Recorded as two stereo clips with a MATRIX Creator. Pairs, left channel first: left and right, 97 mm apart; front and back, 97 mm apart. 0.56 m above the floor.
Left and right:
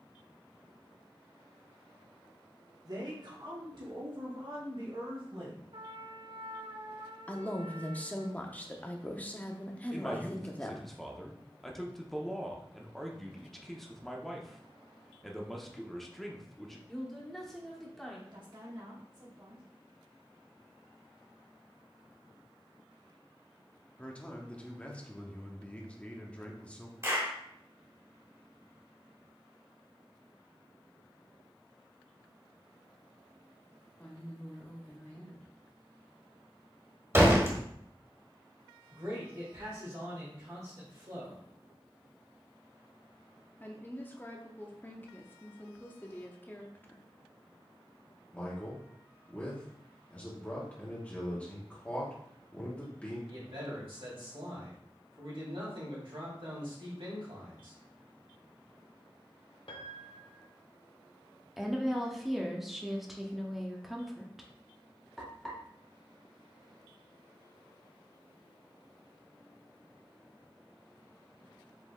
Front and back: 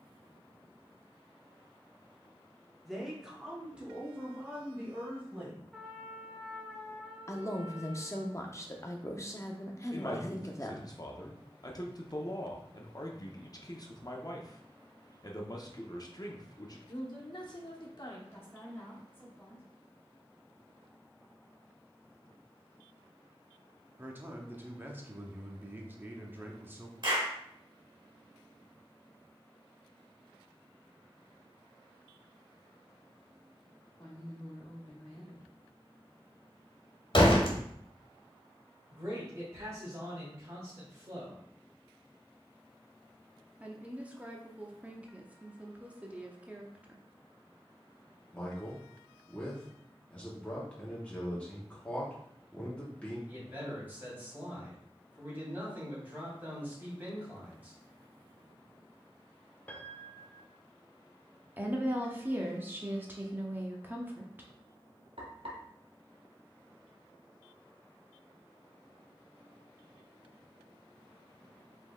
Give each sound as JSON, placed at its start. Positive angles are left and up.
{"t": 2.9, "sound": "a woman speaking", "azimuth_deg": -90, "distance_m": 0.9}
{"t": 5.7, "sound": "a trumpet", "azimuth_deg": -95, "distance_m": 1.2}
{"t": 7.3, "sound": "a man speaking", "azimuth_deg": 30, "distance_m": 0.7}
{"t": 9.9, "sound": "a man speaking", "azimuth_deg": 0, "distance_m": 0.7}
{"t": 16.9, "sound": "a woman speaking", "azimuth_deg": 5, "distance_m": 1.3}
{"t": 18.3, "sound": "a woman speaking", "azimuth_deg": -65, "distance_m": 2.0}
{"t": 24.0, "sound": "a man speaking", "azimuth_deg": 150, "distance_m": 0.7}
{"t": 27.0, "sound": "a clap", "azimuth_deg": -145, "distance_m": 2.0}
{"t": 34.0, "sound": "a woman speaking", "azimuth_deg": 25, "distance_m": 1.4}
{"t": 37.1, "sound": "a door slam", "azimuth_deg": -30, "distance_m": 1.5}
{"t": 38.9, "sound": "a man speaking", "azimuth_deg": -130, "distance_m": 1.5}
{"t": 43.6, "sound": "a woman speaking", "azimuth_deg": 125, "distance_m": 0.7}
{"t": 48.3, "sound": "a man speaking", "azimuth_deg": 50, "distance_m": 1.2}
{"t": 53.3, "sound": "a man speaking", "azimuth_deg": -110, "distance_m": 3.0}
{"t": 59.7, "sound": "a piano", "azimuth_deg": 70, "distance_m": 0.6}
{"t": 61.6, "sound": "a woman speaking", "azimuth_deg": -170, "distance_m": 0.8}
{"t": 65.2, "sound": "frying", "azimuth_deg": 180, "distance_m": 1.5}